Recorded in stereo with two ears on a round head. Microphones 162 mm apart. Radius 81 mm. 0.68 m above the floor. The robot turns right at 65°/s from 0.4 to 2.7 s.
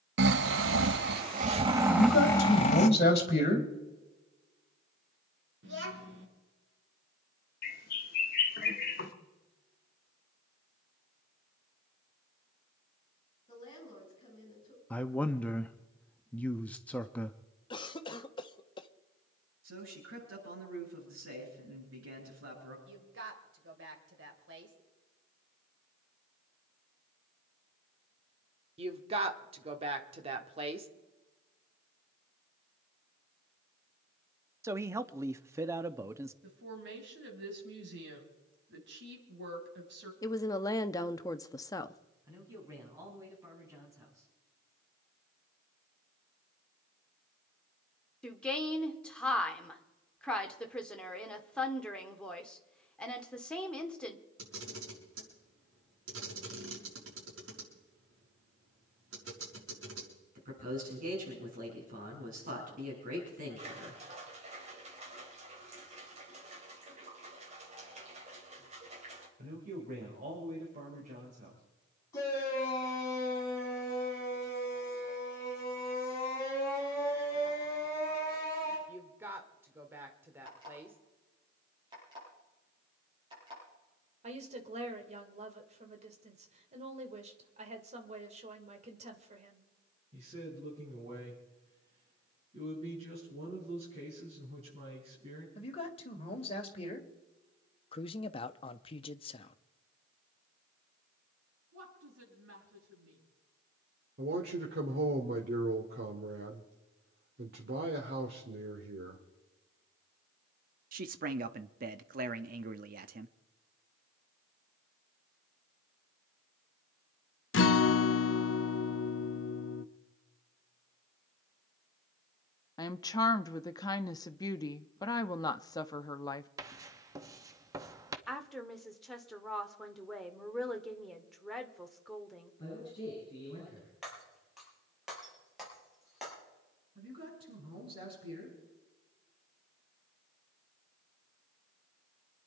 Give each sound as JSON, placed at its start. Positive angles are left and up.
{"t": 0.2, "sound": "snoring", "azimuth_deg": -110, "distance_m": 1.0}
{"t": 1.9, "sound": "a man speaking", "azimuth_deg": 90, "distance_m": 3.5}
{"t": 5.6, "sound": "a child speaking", "side_deg": -70, "distance_m": 5.5}
{"t": 7.6, "sound": "a bird", "side_deg": 50, "distance_m": 1.7}
{"t": 13.5, "sound": "a woman speaking", "side_deg": 25, "distance_m": 9.5}
{"t": 14.9, "sound": "a man speaking", "side_deg": 10, "distance_m": 0.6}
{"t": 17.7, "sound": "a cough", "side_deg": 25, "distance_m": 1.0}
{"t": 19.6, "sound": "a man speaking", "side_deg": -85, "distance_m": 8.5}
{"t": 22.9, "sound": "a woman speaking", "side_deg": -70, "distance_m": 3.5}
{"t": 28.8, "sound": "a woman speaking", "side_deg": -30, "distance_m": 1.6}
{"t": 34.6, "sound": "a man speaking", "side_deg": -15, "distance_m": 0.7}
{"t": 36.4, "sound": "a woman speaking", "side_deg": -65, "distance_m": 4.0}
{"t": 40.2, "sound": "a woman speaking", "side_deg": 20, "distance_m": 0.7}
{"t": 42.2, "sound": "a man speaking", "side_deg": -15, "distance_m": 6.0}
{"t": 48.2, "sound": "a woman speaking", "side_deg": 5, "distance_m": 1.8}
{"t": 54.4, "sound": "a camera shutter", "side_deg": -85, "distance_m": 6.0}
{"t": 60.4, "sound": "a man speaking", "side_deg": -45, "distance_m": 6.5}
{"t": 63.6, "sound": "a splash", "side_deg": -35, "distance_m": 4.0}
{"t": 69.4, "sound": "a man speaking", "side_deg": -45, "distance_m": 3.5}
{"t": 72.1, "sound": "a shout", "side_deg": 20, "distance_m": 6.0}
{"t": 78.9, "sound": "a woman speaking", "side_deg": -10, "distance_m": 1.8}
{"t": 80.5, "sound": "an alarm clock", "side_deg": -25, "distance_m": 9.0}
{"t": 84.2, "sound": "a woman speaking", "side_deg": -35, "distance_m": 2.5}
{"t": 90.1, "sound": "a man speaking", "side_deg": -35, "distance_m": 7.0}
{"t": 95.5, "sound": "a man speaking", "side_deg": 35, "distance_m": 2.5}
{"t": 97.9, "sound": "a man speaking", "side_deg": 30, "distance_m": 0.6}
{"t": 101.7, "sound": "a woman speaking", "side_deg": -80, "distance_m": 7.0}
{"t": 104.2, "sound": "a man speaking", "side_deg": -55, "distance_m": 1.8}
{"t": 110.9, "sound": "a man speaking", "side_deg": -50, "distance_m": 0.7}
{"t": 117.5, "sound": "a guitar", "side_deg": 70, "distance_m": 0.8}
{"t": 122.8, "sound": "a woman speaking", "side_deg": 20, "distance_m": 0.6}
{"t": 126.6, "sound": "writing", "side_deg": -20, "distance_m": 0.8}
{"t": 128.3, "sound": "a woman speaking", "side_deg": 0, "distance_m": 1.7}
{"t": 132.6, "sound": "a man speaking", "side_deg": 30, "distance_m": 9.0}
{"t": 134.0, "sound": "breaking glass", "side_deg": 0, "distance_m": 6.0}
{"t": 136.9, "sound": "a man speaking", "side_deg": -30, "distance_m": 8.5}